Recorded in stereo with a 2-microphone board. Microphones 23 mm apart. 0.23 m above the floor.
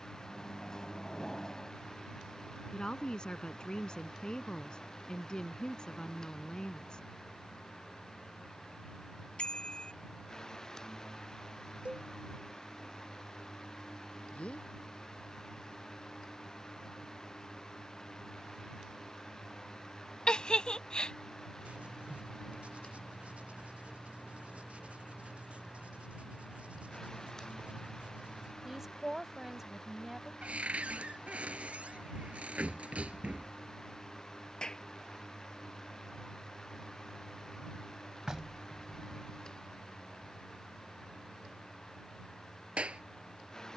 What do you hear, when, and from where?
0.3 s a microwave: 25° left (ahead or behind)
2.7 s a woman speaking: 35° left (ahead or behind)
9.4 s a bicycle bell: 45° left (ahead or behind)
11.8 s a cowbell: 60° right (ahead or behind)
14.3 s a man speaking: 60° left (ahead or behind)
20.3 s a giggle: 40° left (ahead or behind)
21.6 s writing: 60° right (ahead or behind)
28.6 s a woman speaking: 15° right (ahead or behind)
30.4 s a cupboard door: 70° right (ahead or behind)
34.6 s a clap: 35° left (ahead or behind)
38.3 s knocking: 30° right (ahead or behind)
42.8 s a clap: 55° right (ahead or behind)